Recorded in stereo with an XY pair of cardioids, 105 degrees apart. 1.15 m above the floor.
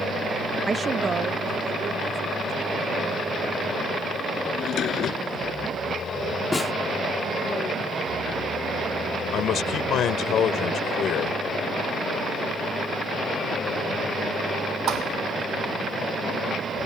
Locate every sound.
0.7 s a woman speaking: 25° right; by 2.7 s 50° right
4.6 s a drawer: 60° left
6.5 s a snare drum: 20° left
9.3 s a man speaking: 70° left
14.9 s a thud: 70° right